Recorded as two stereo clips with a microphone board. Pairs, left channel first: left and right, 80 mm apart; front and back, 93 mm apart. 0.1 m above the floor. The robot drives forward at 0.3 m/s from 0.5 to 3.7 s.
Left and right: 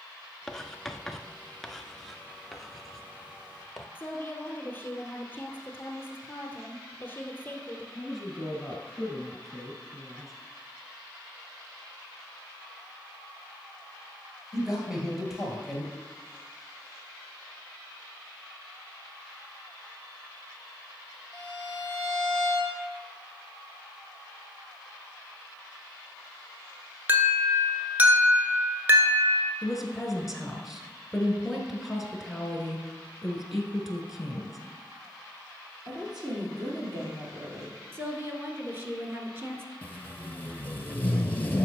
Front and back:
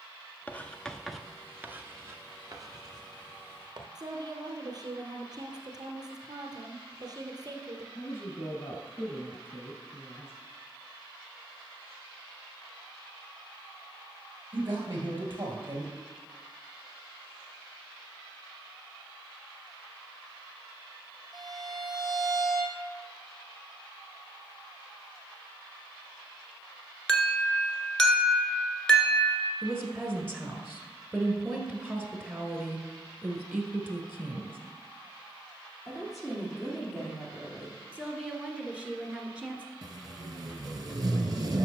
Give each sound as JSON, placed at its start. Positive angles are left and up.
{"t": 0.5, "sound": "writing", "azimuth_deg": 15, "distance_m": 0.6}
{"t": 4.0, "sound": "a woman speaking", "azimuth_deg": 155, "distance_m": 2.5}
{"t": 8.0, "sound": "a woman speaking", "azimuth_deg": -5, "distance_m": 1.1}
{"t": 14.5, "sound": "a man speaking", "azimuth_deg": -175, "distance_m": 3.0}
{"t": 21.3, "sound": "a violin", "azimuth_deg": -140, "distance_m": 1.8}
{"t": 27.1, "sound": "an alarm", "azimuth_deg": -75, "distance_m": 1.1}
{"t": 29.6, "sound": "a woman speaking", "azimuth_deg": -170, "distance_m": 1.3}
{"t": 35.9, "sound": "a woman speaking", "azimuth_deg": -90, "distance_m": 3.0}
{"t": 37.9, "sound": "a woman speaking", "azimuth_deg": -115, "distance_m": 1.3}
{"t": 39.8, "sound": "tape being pulled", "azimuth_deg": 150, "distance_m": 0.6}